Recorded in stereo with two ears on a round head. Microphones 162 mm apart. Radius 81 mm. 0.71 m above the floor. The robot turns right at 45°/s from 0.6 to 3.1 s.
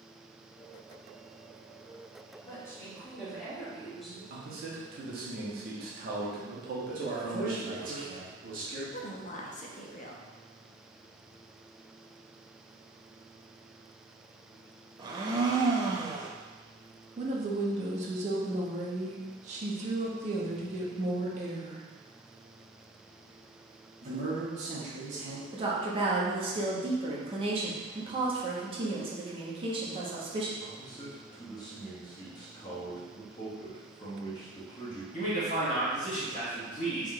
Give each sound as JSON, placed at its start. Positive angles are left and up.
{"t": 2.4, "sound": "a woman speaking", "azimuth_deg": 150, "distance_m": 1.4}
{"t": 4.3, "sound": "a man speaking", "side_deg": -50, "distance_m": 1.1}
{"t": 7.0, "sound": "a man speaking", "side_deg": -45, "distance_m": 1.4}
{"t": 8.9, "sound": "a woman speaking", "side_deg": 40, "distance_m": 0.6}
{"t": 15.0, "sound": "a blender", "side_deg": -20, "distance_m": 0.5}
{"t": 17.2, "sound": "a woman speaking", "side_deg": -40, "distance_m": 0.8}
{"t": 24.0, "sound": "a man speaking", "side_deg": -35, "distance_m": 1.2}
{"t": 25.5, "sound": "a woman speaking", "side_deg": -30, "distance_m": 0.9}
{"t": 30.6, "sound": "a man speaking", "side_deg": 25, "distance_m": 1.2}
{"t": 35.1, "sound": "a man speaking", "side_deg": 40, "distance_m": 1.5}